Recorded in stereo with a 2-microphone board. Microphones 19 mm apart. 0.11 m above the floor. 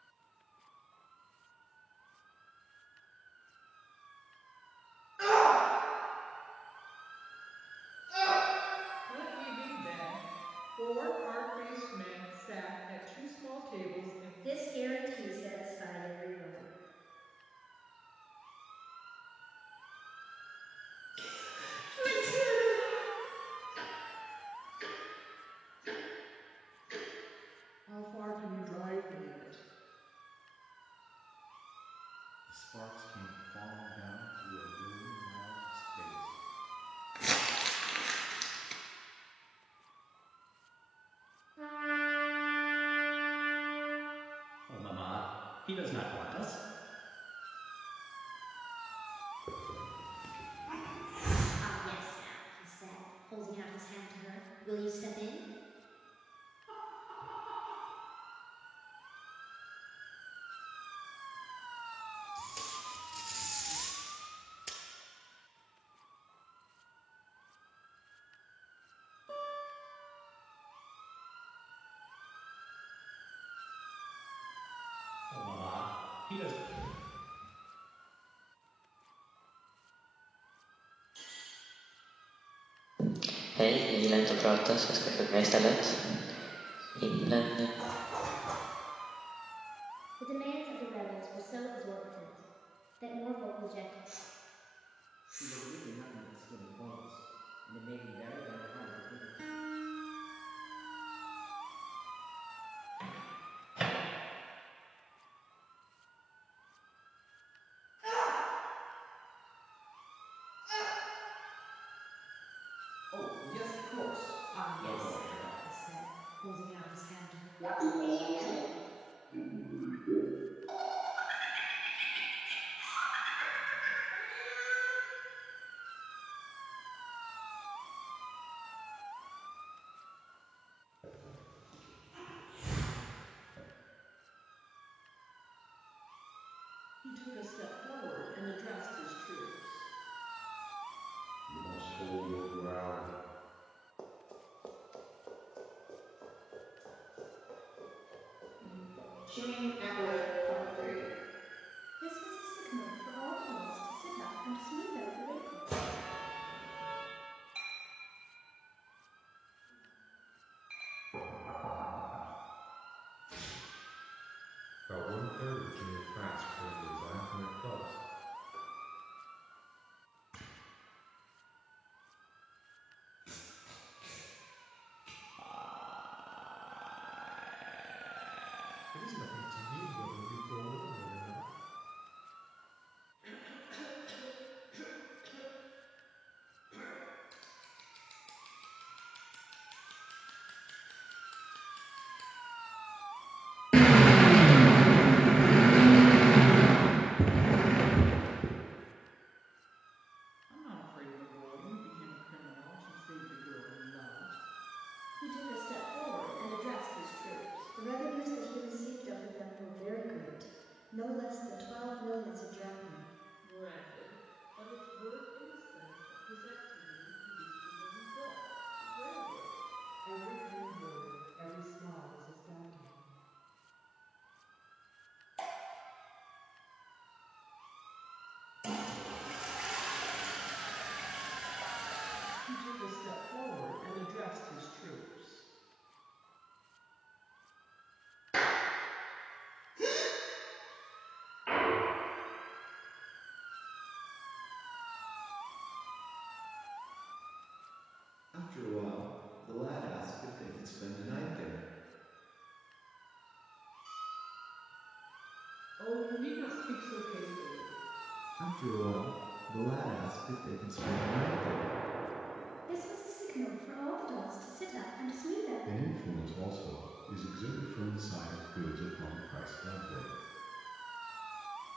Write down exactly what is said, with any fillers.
One evening then, four hard-faced men sat at two small tables in This guarantees satisfying everyone. How far can you drive me yet? The sparks came falling down through a billion miles of space. Oh, Mama, he does not want us. Ah, yes, Sal, he said, holding out his hand to her. Will you step in? Oh, Mama, he does. Hej, jag gillar inte att prata så jag ska sjunga istället. Himlen. The demands of the rebels were so exorbitant that Norfolk rejected. She was really nothing but skin and bones, and it made me very downhearted to think of her. Oh, yes, of course. Ah, yes, no worry, Sal, he said, holding out his hand to her. Lucky me, I know. He took a step forward and addressed his troops. You must hold your ground. Tuning apparatus level three. This was a signal for all models to sit up and to smooth out the wrinkles. About one-third of junior class plan to resign from their clubs. It is nothing to me whether you go willingly or not. I'm not afraid of a boy who became a criminal to save the girl he loved. He took a step forward and addressed his troops. The revenues that he received over them were very great, no less than twelve millions of drachmae. Granted, but its worth in the sense that his activity produces a result. Railroad. Every kind word, every smile was his bounty. He took a step forward and addressed his troops. After a while, the lad asked if they could spend a night there. Oh, you need not speak so hastily. After a while, the lad asked if they could spend a night there. This was a signal for all the dolls to sit up and to smooth out. An influence also is exerted from the side of goods upon the price of that way.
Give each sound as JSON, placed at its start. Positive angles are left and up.
{"t": 5.2, "sound": "a shout", "side_deg": -10, "distance_m": 1.6}
{"t": 9.1, "sound": "a woman speaking", "side_deg": -15, "distance_m": 1.2}
{"t": 14.4, "sound": "a woman speaking", "side_deg": -15, "distance_m": 1.4}
{"t": 21.2, "sound": "a sneeze", "side_deg": 5, "distance_m": 1.3}
{"t": 23.8, "sound": "ticking", "side_deg": 40, "distance_m": 1.3}
{"t": 27.9, "sound": "a woman speaking", "side_deg": 15, "distance_m": 1.1}
{"t": 32.5, "sound": "a man speaking", "side_deg": 30, "distance_m": 1.2}
{"t": 37.1, "sound": "crumpling", "side_deg": 15, "distance_m": 0.6}
{"t": 41.6, "sound": "a trumpet", "side_deg": 15, "distance_m": 1.5}
{"t": 44.7, "sound": "a man speaking", "side_deg": 25, "distance_m": 1.1}
{"t": 49.5, "sound": "a hiss", "side_deg": 20, "distance_m": 1.3}
{"t": 51.6, "sound": "a woman speaking", "side_deg": 25, "distance_m": 1.6}
{"t": 56.7, "sound": "laughter", "side_deg": -5, "distance_m": 1.5}
{"t": 62.4, "sound": "tape being pulled", "side_deg": 0, "distance_m": 0.8}
{"t": 69.3, "sound": "a guitar", "side_deg": 60, "distance_m": 1.8}
{"t": 75.3, "sound": "a man speaking", "side_deg": -20, "distance_m": 2.0}
{"t": 76.7, "sound": "a thud", "side_deg": 80, "distance_m": 1.4}
{"t": 81.2, "sound": "cutlery clinking", "side_deg": 15, "distance_m": 1.9}
{"t": 83.0, "sound": "singing", "side_deg": -15, "distance_m": 0.8}
{"t": 87.8, "sound": "a zipper", "side_deg": 10, "distance_m": 2.0}
{"t": 90.2, "sound": "a woman speaking", "side_deg": 20, "distance_m": 1.6}
{"t": 94.1, "sound": "a whoosh", "side_deg": -35, "distance_m": 0.8}
{"t": 95.4, "sound": "a man speaking", "side_deg": 30, "distance_m": 1.3}
{"t": 99.4, "sound": "a guitar", "side_deg": -40, "distance_m": 1.1}
{"t": 103.0, "sound": "a microwave", "side_deg": -30, "distance_m": 0.9}
{"t": 108.0, "sound": "a shout", "side_deg": 55, "distance_m": 1.8}
{"t": 113.1, "sound": "a man speaking", "side_deg": 45, "distance_m": 1.9}
{"t": 114.5, "sound": "a woman speaking", "side_deg": 10, "distance_m": 2.5}
{"t": 117.6, "sound": "laughter", "side_deg": 10, "distance_m": 1.7}
{"t": 124.1, "sound": "a cat meowing", "side_deg": 65, "distance_m": 2.0}
{"t": 131.0, "sound": "a hiss", "side_deg": -20, "distance_m": 2.5}
{"t": 137.0, "sound": "a woman speaking", "side_deg": 5, "distance_m": 1.2}
{"t": 141.5, "sound": "a man speaking", "side_deg": 60, "distance_m": 2.0}
{"t": 144.0, "sound": "running footsteps", "side_deg": 50, "distance_m": 1.0}
{"t": 148.6, "sound": "chewing", "side_deg": 30, "distance_m": 2.0}
{"t": 152.0, "sound": "a woman speaking", "side_deg": 35, "distance_m": 1.6}
{"t": 155.7, "sound": "an alarm", "side_deg": 30, "distance_m": 2.5}
{"t": 157.6, "sound": "a clink", "side_deg": -35, "distance_m": 1.6}
{"t": 161.1, "sound": "knocking", "side_deg": -30, "distance_m": 1.9}
{"t": 163.3, "sound": "tearing paper", "side_deg": 60, "distance_m": 2.0}
{"t": 164.9, "sound": "a man speaking", "side_deg": -15, "distance_m": 1.2}
{"t": 168.5, "sound": "a piano", "side_deg": 55, "distance_m": 1.2}
{"t": 170.3, "sound": "snoring", "side_deg": -35, "distance_m": 2.0}
{"t": 173.3, "sound": "tape being pulled", "side_deg": 45, "distance_m": 2.0}
{"t": 175.4, "sound": "a rattle", "side_deg": 10, "distance_m": 0.9}
{"t": 178.9, "sound": "a man speaking", "side_deg": 5, "distance_m": 1.4}
{"t": 183.2, "sound": "a cough", "side_deg": 20, "distance_m": 1.5}
{"t": 187.3, "sound": "scissors", "side_deg": 65, "distance_m": 0.8}
{"t": 193.7, "sound": "a drill", "side_deg": 50, "distance_m": 0.8}
{"t": 200.5, "sound": "a woman speaking", "side_deg": 20, "distance_m": 1.1}
{"t": 205.2, "sound": "a woman speaking", "side_deg": 35, "distance_m": 1.5}
{"t": 207.8, "sound": "a woman speaking", "side_deg": -10, "distance_m": 1.4}
{"t": 213.4, "sound": "a woman speaking", "side_deg": 50, "distance_m": 2.5}
{"t": 220.1, "sound": "a woman speaking", "side_deg": 15, "distance_m": 2.0}
{"t": 225.4, "sound": "dripping", "side_deg": 5, "distance_m": 1.4}
{"t": 228.6, "sound": "a toilet flushing", "side_deg": -40, "distance_m": 1.1}
{"t": 232.5, "sound": "a woman speaking", "side_deg": -25, "distance_m": 1.5}
{"t": 238.3, "sound": "a clap", "side_deg": 45, "distance_m": 1.4}
{"t": 239.8, "sound": "a gasp", "side_deg": 45, "distance_m": 0.6}
{"t": 241.5, "sound": "a clunk", "side_deg": 55, "distance_m": 1.2}
{"t": 248.3, "sound": "a man speaking", "side_deg": 25, "distance_m": 2.0}
{"t": 253.8, "sound": "a bell", "side_deg": 45, "distance_m": 2.5}
{"t": 255.8, "sound": "a woman speaking", "side_deg": 30, "distance_m": 1.6}
{"t": 258.4, "sound": "a man speaking", "side_deg": -30, "distance_m": 1.4}
{"t": 260.8, "sound": "an explosion", "side_deg": 50, "distance_m": 2.0}
{"t": 262.7, "sound": "a woman speaking", "side_deg": 5, "distance_m": 2.0}
{"t": 265.7, "sound": "a man speaking", "side_deg": -25, "distance_m": 1.7}